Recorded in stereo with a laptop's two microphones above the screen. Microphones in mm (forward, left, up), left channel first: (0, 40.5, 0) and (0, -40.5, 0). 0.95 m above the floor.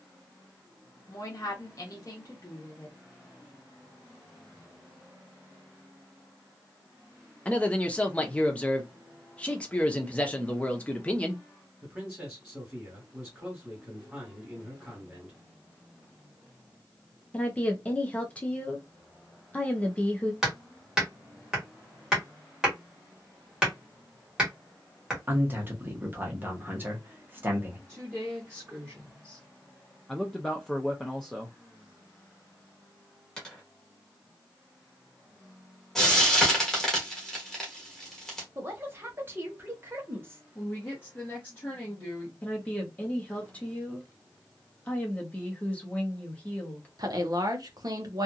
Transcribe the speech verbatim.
Moyne hadn't anything to do with it. Another than yourself might here observe, Shakespeare is in possession of the world's good opinion. The Princess Sophia was closely confined in her convent. Can I be of any help to you? I am the bee who... Undoubtedly, replied Dom Hunter, stamping. Two-day excursions. I looked about for a weapon also. But what has happened to your pretty curtains? When we get to the next turning, do... Can I be of any help to you? I am the bee whose wing you healed. Cut a large, cleaned white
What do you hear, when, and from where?
1.1 s a woman speaking: 50° left (ahead or behind), 1.0 m
7.5 s a man speaking: 15° left (ahead or behind), 0.8 m
11.8 s a man speaking: 10° right (ahead or behind), 1.8 m
17.3 s a woman speaking: 15° left (ahead or behind), 0.6 m
20.4 s hammering: 10° right (ahead or behind), 1.4 m
25.3 s a man speaking: 25° right (ahead or behind), 0.9 m
27.9 s a woman speaking: 10° right (ahead or behind), 1.4 m
30.1 s a man speaking: 5° left (ahead or behind), 0.5 m
33.4 s a dropped coin: 10° left (ahead or behind), 1.3 m
36.0 s frying: 5° left (ahead or behind), 1.2 m
38.5 s a woman speaking: 30° right (ahead or behind), 0.9 m
40.5 s a woman speaking: 25° left (ahead or behind), 0.9 m
42.4 s a woman speaking: 15° left (ahead or behind), 1.0 m
47.0 s a woman speaking: 55° right (ahead or behind), 0.8 m